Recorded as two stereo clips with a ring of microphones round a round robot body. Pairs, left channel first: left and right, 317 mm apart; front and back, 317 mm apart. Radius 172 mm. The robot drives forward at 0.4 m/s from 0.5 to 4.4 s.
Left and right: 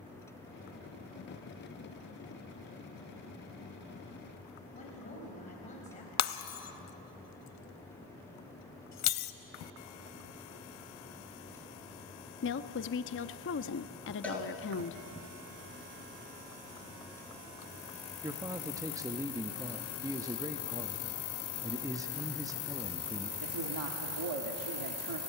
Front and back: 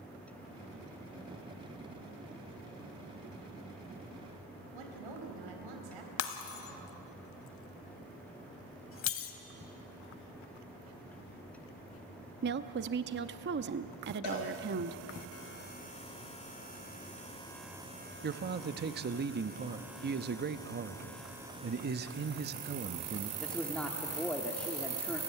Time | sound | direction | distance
4.7 | a woman speaking | 160° left | 4.5 m
6.2 | breaking glass | 55° left | 0.9 m
12.4 | a woman speaking | 130° left | 0.7 m
14.2 | a cowbell | 5° left | 6.5 m
18.2 | a man speaking | 160° right | 0.8 m
23.4 | a man speaking | 85° right | 1.6 m